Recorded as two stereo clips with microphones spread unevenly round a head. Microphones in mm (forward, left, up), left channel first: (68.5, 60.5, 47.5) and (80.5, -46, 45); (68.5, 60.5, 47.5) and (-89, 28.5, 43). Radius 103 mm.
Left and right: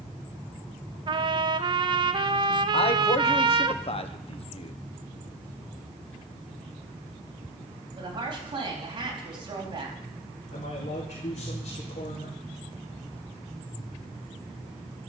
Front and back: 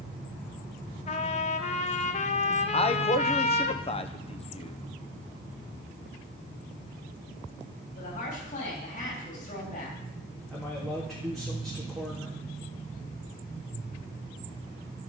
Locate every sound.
1.1 s a trumpet: 40° right, 0.8 m
2.7 s a man speaking: 65° left, 1.1 m
8.0 s a woman speaking: 40° right, 3.5 m
10.5 s a man speaking: 100° left, 3 m